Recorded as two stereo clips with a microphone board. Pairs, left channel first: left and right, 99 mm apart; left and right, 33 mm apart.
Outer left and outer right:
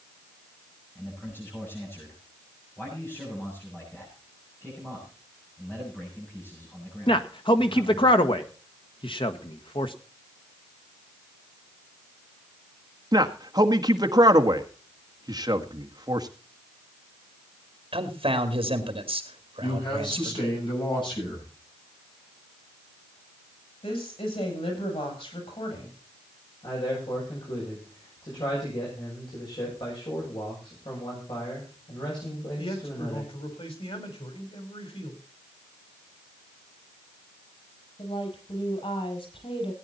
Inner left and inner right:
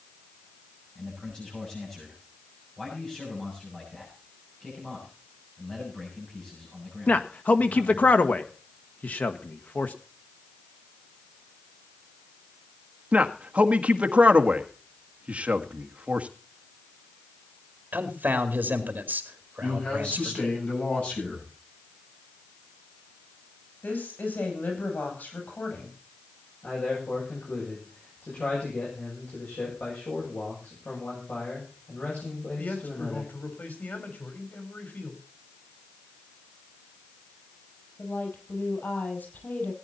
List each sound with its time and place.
0.9 s a man speaking: 20° left (ahead or behind), 7.5 m
7.1 s a man speaking: 60° left (ahead or behind), 1.5 m
13.1 s a man speaking: 40° right (ahead or behind), 1.6 m
17.9 s a man speaking: 70° right (ahead or behind), 2.5 m
19.6 s a man speaking: 55° left (ahead or behind), 8.5 m
23.8 s a woman speaking: 75° left (ahead or behind), 8 m
26.6 s a man speaking: 65° left (ahead or behind), 7.5 m
32.6 s a man speaking: 75° left (ahead or behind), 4 m
38.0 s a woman speaking: 65° left (ahead or behind), 7.5 m